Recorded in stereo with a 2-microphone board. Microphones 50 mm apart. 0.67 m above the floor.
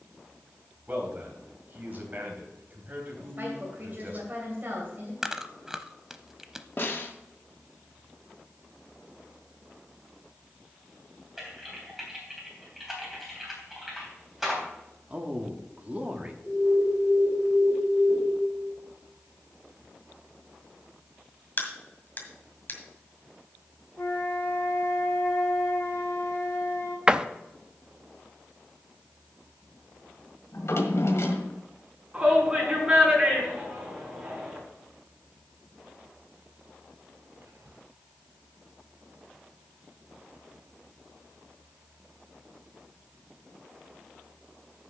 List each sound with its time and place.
0.9 s a man speaking: 35° right (ahead or behind), 3 m
3.2 s a woman speaking: 40° right (ahead or behind), 2.5 m
5.2 s chewing: 10° right (ahead or behind), 0.6 m
6.8 s a snare drum: 50° left (ahead or behind), 1.6 m
11.4 s typing on a keyboard: 5° right (ahead or behind), 3.5 m
15.1 s a man speaking: 30° right (ahead or behind), 1.2 m
16.4 s an alarm: 65° right (ahead or behind), 5.5 m
21.6 s a crack: 45° left (ahead or behind), 1.9 m
24.0 s a flute: 50° left (ahead or behind), 1.6 m
27.1 s a door slam: 20° right (ahead or behind), 0.5 m
30.5 s a drawer: 65° left (ahead or behind), 1.6 m
32.1 s a shout: 25° right (ahead or behind), 5.5 m
37.4 s whispering: 75° right (ahead or behind), 3 m